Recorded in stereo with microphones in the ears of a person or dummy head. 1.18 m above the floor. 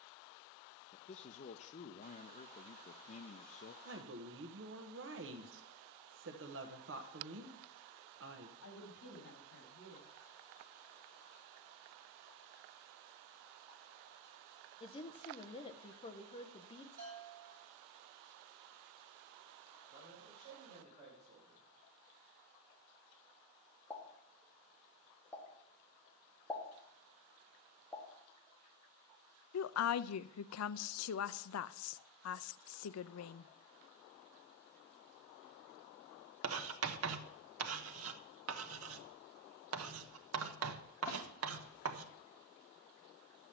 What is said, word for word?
If this is all true, why on earth are you proclaiming yourself? I believe you are right, said the lover thoughtfully. I... I would give that ten years. It didn't seem a minute before we heard the beats. Who are you who comes to us thus? Asked Sigurd Ring.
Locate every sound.
0.9 s a man speaking: 40° left (ahead or behind), 0.5 m
3.9 s a woman speaking: 60° right (ahead or behind), 1.1 m
8.6 s a woman speaking: 70° left (ahead or behind), 3 m
14.8 s a woman speaking: 25° left (ahead or behind), 0.8 m
17.0 s a bell: 45° right (ahead or behind), 6 m
19.9 s a man speaking: 25° right (ahead or behind), 7.5 m
23.9 s a pop: 10° left (ahead or behind), 2.5 m
29.5 s a woman speaking: 85° left, 0.5 m
36.4 s writing: 75° right (ahead or behind), 0.9 m
41.0 s a splash: 15° left (ahead or behind), 3 m